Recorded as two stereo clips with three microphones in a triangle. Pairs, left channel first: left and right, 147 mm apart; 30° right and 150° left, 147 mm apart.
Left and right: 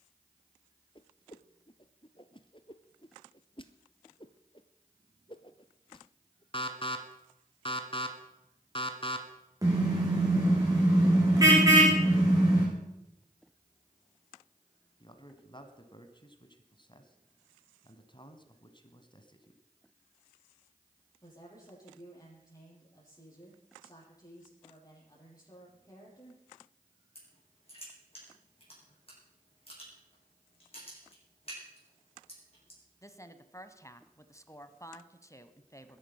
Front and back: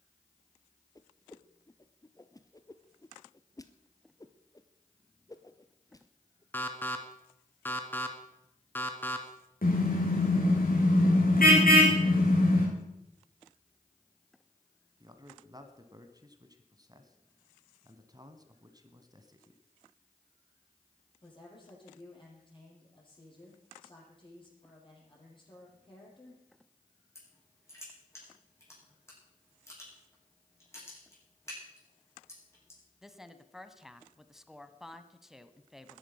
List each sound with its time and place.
0.9 s a whoosh: 35° left, 0.9 m
6.5 s an alarm: 45° left, 1.5 m
9.6 s a car horn: 25° right, 5.5 m
15.0 s a man speaking: 110° left, 1.5 m
21.2 s a woman speaking: 25° left, 7.5 m
27.1 s crushing: 40° left, 7 m
33.0 s a woman speaking: 70° left, 1.0 m